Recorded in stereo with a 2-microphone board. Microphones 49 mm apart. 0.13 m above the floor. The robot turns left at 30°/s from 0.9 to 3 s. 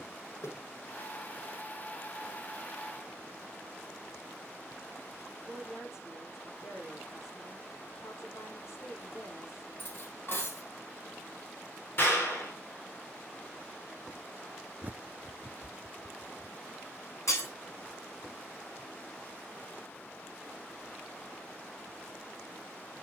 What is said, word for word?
Lord Whitesfield, very interesting, talks about the state of this.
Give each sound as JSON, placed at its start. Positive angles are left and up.
{"t": 0.4, "sound": "a splash", "side_deg": 65, "distance_m": 5.5}
{"t": 5.4, "sound": "a woman speaking", "side_deg": 80, "distance_m": 8.0}
{"t": 9.8, "sound": "cutlery clinking", "side_deg": 45, "distance_m": 3.0}
{"t": 12.0, "sound": "a clap", "side_deg": 45, "distance_m": 7.0}
{"t": 14.8, "sound": "a bird", "side_deg": -30, "distance_m": 0.5}
{"t": 17.3, "sound": "breaking glass", "side_deg": 80, "distance_m": 6.5}